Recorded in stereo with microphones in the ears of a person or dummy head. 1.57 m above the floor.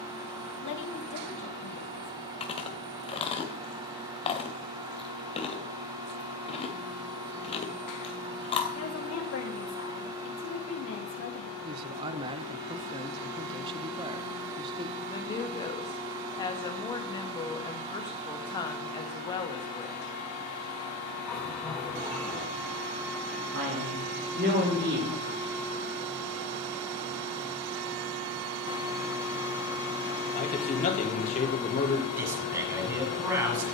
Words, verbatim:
letting his diligent There was a lamp burning inside, and two or three men spoke out. Use of automatic and quick guns and temptation required. The new ghost has a more nimble and versatile tongue as well as wit. I know indeed. I could see nothing in the shape of the murdered. This thing I did aroused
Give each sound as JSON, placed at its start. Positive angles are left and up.
{"t": 0.6, "sound": "a woman speaking", "side_deg": 75, "distance_m": 2.5}
{"t": 2.4, "sound": "chewing", "side_deg": 30, "distance_m": 2.5}
{"t": 8.8, "sound": "a woman speaking", "side_deg": 80, "distance_m": 3.5}
{"t": 11.6, "sound": "a man speaking", "side_deg": -25, "distance_m": 1.2}
{"t": 15.1, "sound": "a woman speaking", "side_deg": 20, "distance_m": 2.5}
{"t": 21.3, "sound": "a bell", "side_deg": 0, "distance_m": 5.0}
{"t": 23.5, "sound": "a man speaking", "side_deg": -50, "distance_m": 6.0}
{"t": 30.4, "sound": "a man speaking", "side_deg": 45, "distance_m": 3.5}
{"t": 32.2, "sound": "a man speaking", "side_deg": -15, "distance_m": 7.5}